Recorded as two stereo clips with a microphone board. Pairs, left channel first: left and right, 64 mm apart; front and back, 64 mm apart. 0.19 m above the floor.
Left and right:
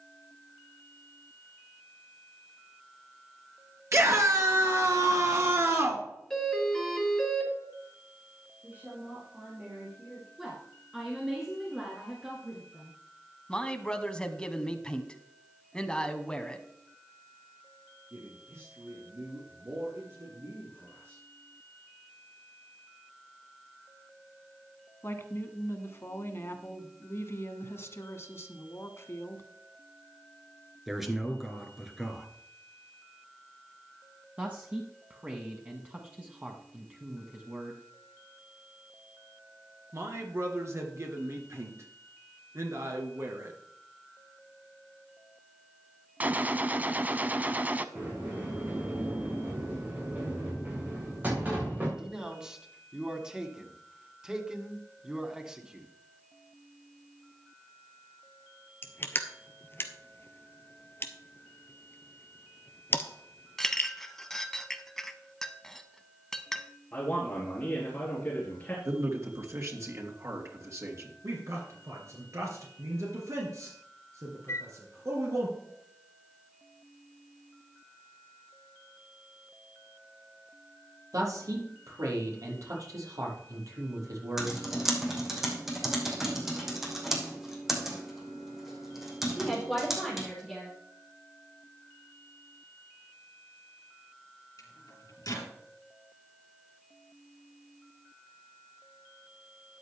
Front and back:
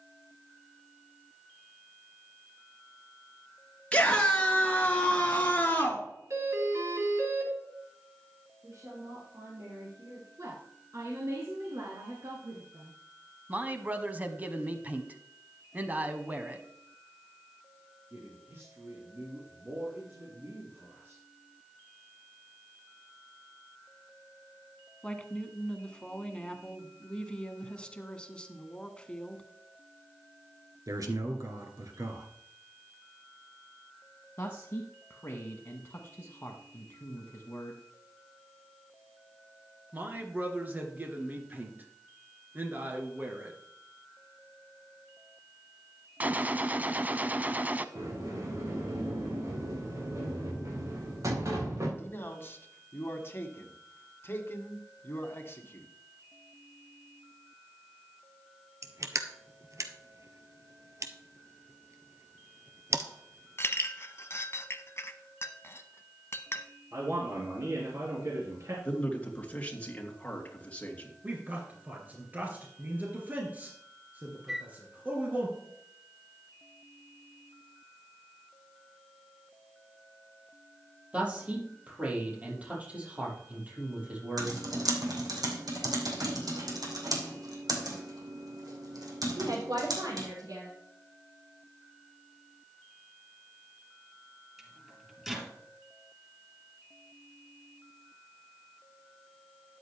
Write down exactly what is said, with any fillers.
We shall not find Mary here. Well, I am amazingly glad I have got rid of them. My brothers have given me paint, and I wear it. Giving history a new, more intimate meaning for us. Like Newton and the falling apple, Levy and the hysteresis in the warp field. There is no God but God. Thus he prayed and touched his heart in tune with his word. My brothers have given me paint, and I wear it. Denounced, you are taken. Taken, you are executed. I want my money, and if I don't get it in cash... Then look at the proficiency and art of this agent. We've got to find some drastic means of defense, said the professor, or we won't... Thus he prayed and touched his heart in tune with his word. We had quite a time there together.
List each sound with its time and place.
3.9 s a scream: 70° right, 3 m; by 6.0 s 65° right, 4 m
6.3 s a doorbell: 175° left, 3 m
8.6 s a woman speaking: 155° right, 4.5 m
10.4 s a woman speaking: 170° right, 2 m
13.5 s a man speaking: 155° left, 1.1 m
18.1 s a man speaking: 130° right, 4.5 m
25.0 s a woman speaking: 70° left, 1.4 m
30.9 s a man speaking: 175° right, 2 m
34.4 s a man speaking: 35° right, 1.3 m
39.9 s a man speaking: 125° right, 2.5 m
46.2 s a gunshot: 135° right, 0.6 m
48.0 s a sliding door: 150° right, 5 m
52.0 s a man speaking: 20° right, 1.8 m
58.8 s crushing: 145° left, 1.1 m
63.6 s a clink: 10° left, 0.9 m
66.9 s a man speaking: 150° left, 3.5 m
68.8 s a man speaking: 65° right, 3 m
71.2 s a man speaking: 120° right, 3 m
74.5 s a flute: 95° left, 0.6 m
81.1 s a man speaking: 115° right, 5.5 m
84.4 s typing on a keyboard: 175° right, 3.5 m
89.4 s a woman speaking: 175° left, 6.5 m
94.6 s a microwave: 95° left, 3.5 m